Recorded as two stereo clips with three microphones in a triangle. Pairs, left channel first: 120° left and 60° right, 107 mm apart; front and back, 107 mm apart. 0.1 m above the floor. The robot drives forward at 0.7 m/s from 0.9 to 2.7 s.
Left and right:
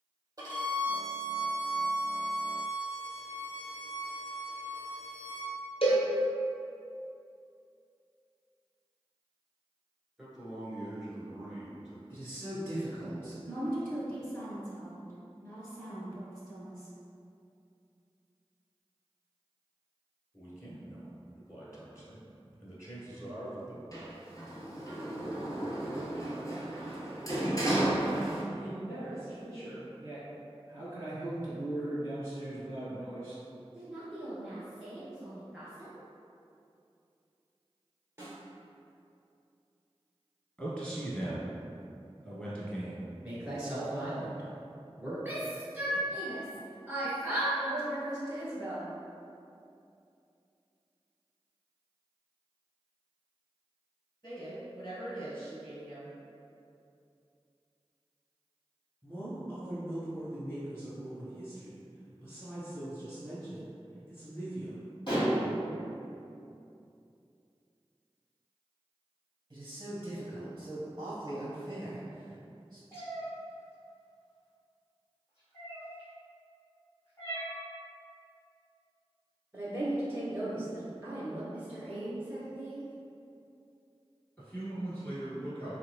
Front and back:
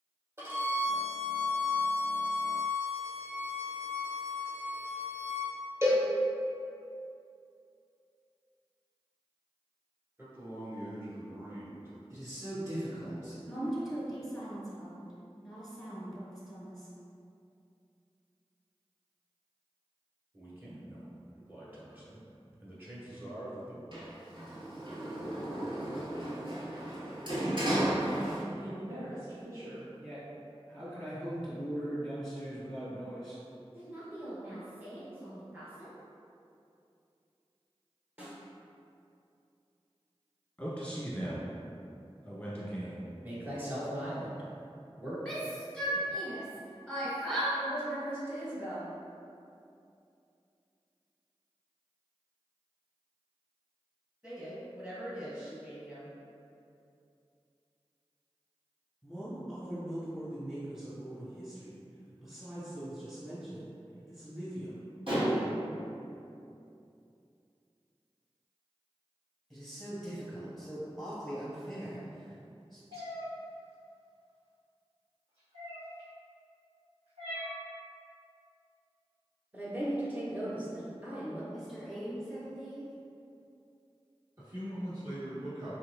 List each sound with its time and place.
0.4 s a violin: 115° right, 1.3 m; by 5.6 s 150° right, 2 m
5.8 s a cowbell: 120° left, 1.0 m
10.2 s a man speaking: 140° right, 1.7 m
12.1 s a man speaking: 165° left, 1.8 m
13.4 s a woman speaking: 90° left, 1.2 m
20.3 s a man speaking: 125° left, 1.3 m
23.9 s a sliding door: 165° left, 0.9 m
28.5 s a woman speaking: 155° right, 1.9 m
30.0 s a man speaking: 80° right, 1.5 m
33.7 s a woman speaking: 135° right, 1.2 m
38.2 s a snare drum: 115° right, 1.3 m
40.6 s a man speaking: 60° left, 1.1 m
43.2 s a man speaking: 130° right, 1.3 m
45.2 s a shout: 65° right, 1.4 m
47.6 s a woman speaking: 135° right, 2.0 m
54.2 s a woman speaking: 110° left, 1.4 m
59.0 s a woman speaking: 100° left, 1.3 m
65.1 s dishes clattering: 160° left, 1.9 m
69.5 s a man speaking: 90° right, 1.5 m
72.9 s a cat meowing: 175° right, 1.7 m
79.5 s a woman speaking: 115° right, 1.4 m
81.5 s a woman speaking: 100° right, 1.2 m
84.4 s a man speaking: straight behind, 1.2 m